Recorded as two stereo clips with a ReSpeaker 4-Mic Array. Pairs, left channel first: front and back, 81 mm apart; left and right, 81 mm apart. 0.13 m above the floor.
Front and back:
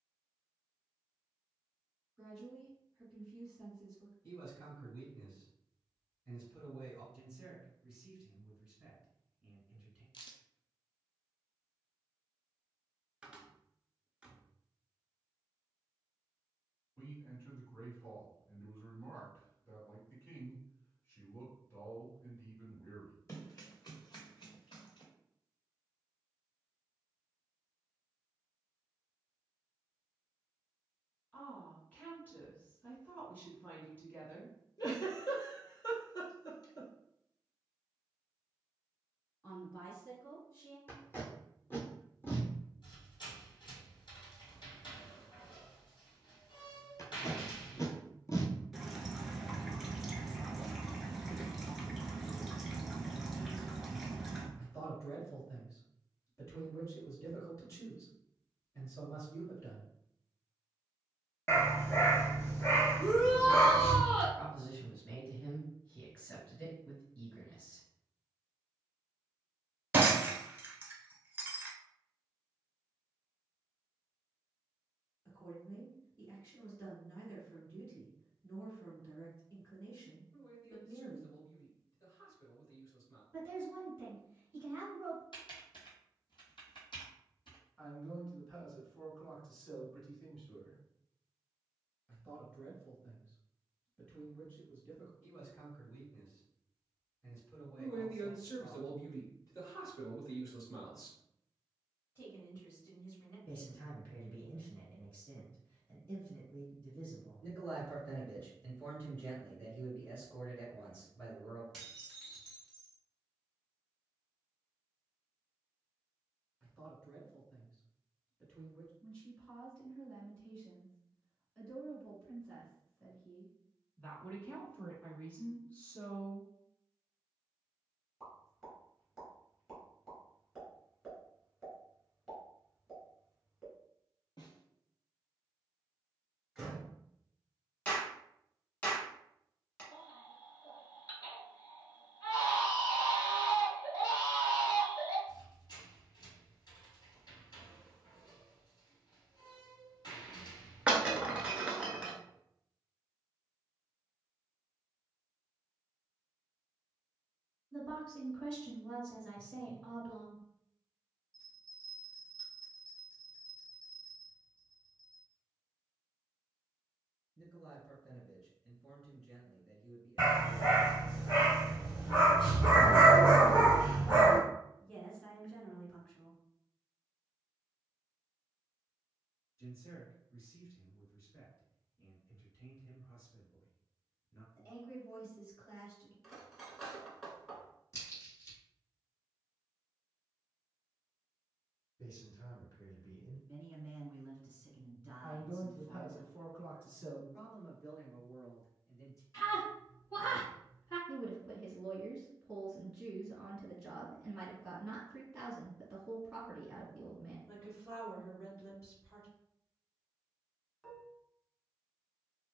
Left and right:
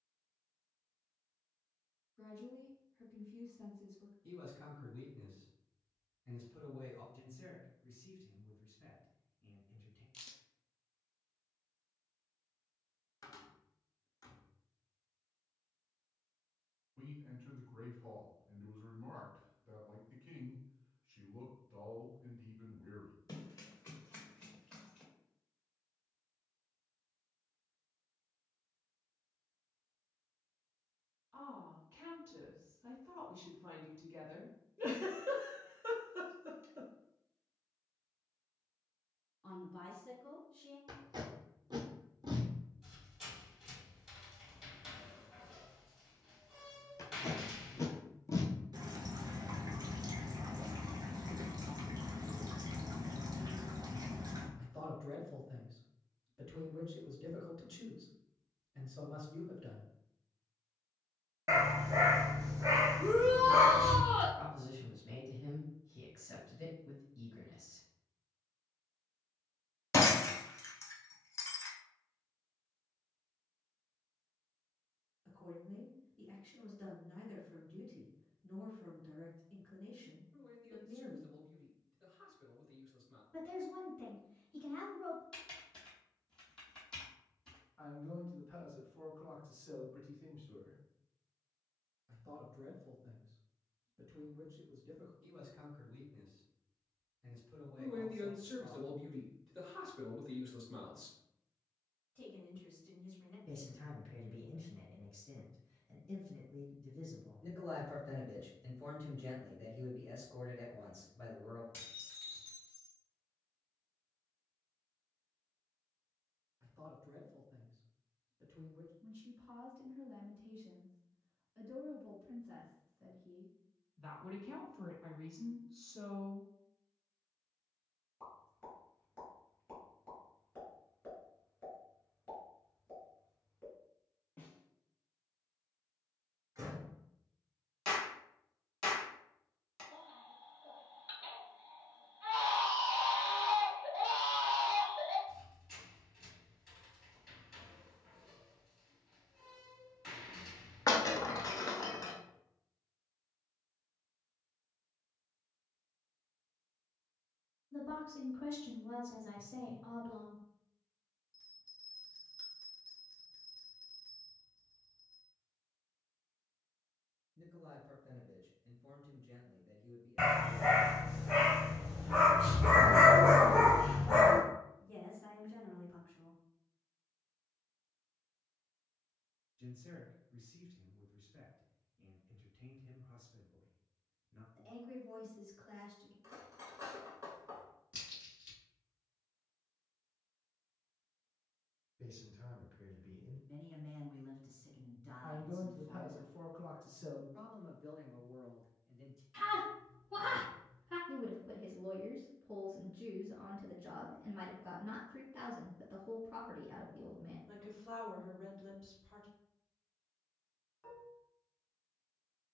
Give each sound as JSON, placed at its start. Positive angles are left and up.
{"t": 2.2, "sound": "a woman speaking", "azimuth_deg": 85, "distance_m": 1.7}
{"t": 4.2, "sound": "a man speaking", "azimuth_deg": 35, "distance_m": 1.9}
{"t": 7.1, "sound": "a man speaking", "azimuth_deg": 110, "distance_m": 1.2}
{"t": 10.1, "sound": "a crack", "azimuth_deg": 10, "distance_m": 0.6}
{"t": 13.2, "sound": "a cupboard door", "azimuth_deg": 105, "distance_m": 0.5}
{"t": 17.0, "sound": "a man speaking", "azimuth_deg": -25, "distance_m": 1.6}
{"t": 23.3, "sound": "running footsteps", "azimuth_deg": 50, "distance_m": 1.2}
{"t": 31.3, "sound": "a woman speaking", "azimuth_deg": -50, "distance_m": 1.8}
{"t": 34.8, "sound": "a giggle", "azimuth_deg": -30, "distance_m": 0.7}
{"t": 39.4, "sound": "a woman speaking", "azimuth_deg": 30, "distance_m": 1.4}
{"t": 40.9, "sound": "tape being pulled", "azimuth_deg": -65, "distance_m": 0.9}
{"t": 42.8, "sound": "a squeak", "azimuth_deg": -5, "distance_m": 1.5}
{"t": 47.0, "sound": "tape being pulled", "azimuth_deg": 45, "distance_m": 0.6}
{"t": 48.7, "sound": "dripping", "azimuth_deg": -95, "distance_m": 0.6}
{"t": 54.6, "sound": "a man speaking", "azimuth_deg": 5, "distance_m": 1.9}
{"t": 61.5, "sound": "a dog barking", "azimuth_deg": -55, "distance_m": 0.8}
{"t": 63.0, "sound": "a shout", "azimuth_deg": 65, "distance_m": 1.1}
{"t": 64.4, "sound": "a man speaking", "azimuth_deg": 60, "distance_m": 1.8}
{"t": 69.9, "sound": "breaking glass", "azimuth_deg": 125, "distance_m": 0.7}
{"t": 75.2, "sound": "a woman speaking", "azimuth_deg": 20, "distance_m": 1.8}
{"t": 80.3, "sound": "a man speaking", "azimuth_deg": -5, "distance_m": 2.0}
{"t": 83.3, "sound": "a woman speaking", "azimuth_deg": 150, "distance_m": 1.3}
{"t": 85.3, "sound": "typing on a keyboard", "azimuth_deg": 10, "distance_m": 1.0}
{"t": 87.8, "sound": "a man speaking", "azimuth_deg": 75, "distance_m": 1.3}
{"t": 92.1, "sound": "a man speaking", "azimuth_deg": -65, "distance_m": 1.5}
{"t": 95.2, "sound": "a man speaking", "azimuth_deg": -30, "distance_m": 1.7}
{"t": 97.8, "sound": "a man speaking", "azimuth_deg": 0, "distance_m": 1.6}
{"t": 102.2, "sound": "a woman speaking", "azimuth_deg": 45, "distance_m": 1.9}
{"t": 103.5, "sound": "a man speaking", "azimuth_deg": 25, "distance_m": 1.5}
{"t": 107.4, "sound": "a man speaking", "azimuth_deg": 50, "distance_m": 1.5}
{"t": 111.7, "sound": "dishes clattering", "azimuth_deg": 85, "distance_m": 0.9}
{"t": 116.6, "sound": "a man speaking", "azimuth_deg": -75, "distance_m": 1.3}
{"t": 119.0, "sound": "a woman speaking", "azimuth_deg": -65, "distance_m": 1.6}
{"t": 124.0, "sound": "a woman speaking", "azimuth_deg": 5, "distance_m": 1.1}
{"t": 128.2, "sound": "a pop", "azimuth_deg": 85, "distance_m": 1.5}
{"t": 134.4, "sound": "a snare drum", "azimuth_deg": 25, "distance_m": 0.6}
{"t": 136.6, "sound": "a door slam", "azimuth_deg": -90, "distance_m": 1.4}
{"t": 137.8, "sound": "a clap", "azimuth_deg": 30, "distance_m": 1.2}
{"t": 139.9, "sound": "a baby crying", "azimuth_deg": -30, "distance_m": 1.4}
{"t": 145.3, "sound": "a squeak", "azimuth_deg": 5, "distance_m": 1.6}
{"t": 150.9, "sound": "breaking glass", "azimuth_deg": 110, "distance_m": 0.6}
{"t": 157.7, "sound": "a woman speaking", "azimuth_deg": 70, "distance_m": 1.2}
{"t": 161.3, "sound": "a bell", "azimuth_deg": -5, "distance_m": 0.8}
{"t": 167.4, "sound": "a man speaking", "azimuth_deg": -85, "distance_m": 1.9}
{"t": 170.2, "sound": "a dog barking", "azimuth_deg": -5, "distance_m": 1.6}
{"t": 174.8, "sound": "a woman speaking", "azimuth_deg": 65, "distance_m": 1.1}
{"t": 179.6, "sound": "a man speaking", "azimuth_deg": -25, "distance_m": 1.4}
{"t": 184.6, "sound": "a woman speaking", "azimuth_deg": 0, "distance_m": 2.0}
{"t": 186.2, "sound": "cutlery clinking", "azimuth_deg": -90, "distance_m": 0.9}
{"t": 187.9, "sound": "a crack", "azimuth_deg": -25, "distance_m": 1.2}
{"t": 192.0, "sound": "a man speaking", "azimuth_deg": -15, "distance_m": 1.8}
{"t": 193.5, "sound": "a man speaking", "azimuth_deg": 135, "distance_m": 1.5}
{"t": 195.2, "sound": "a man speaking", "azimuth_deg": 30, "distance_m": 1.1}
{"t": 197.3, "sound": "a man speaking", "azimuth_deg": -10, "distance_m": 1.4}
{"t": 199.3, "sound": "a scream", "azimuth_deg": -10, "distance_m": 1.6}
{"t": 201.1, "sound": "a woman speaking", "azimuth_deg": -110, "distance_m": 1.3}
{"t": 207.5, "sound": "a woman speaking", "azimuth_deg": -10, "distance_m": 2.0}
{"t": 210.8, "sound": "dishes clattering", "azimuth_deg": 85, "distance_m": 0.8}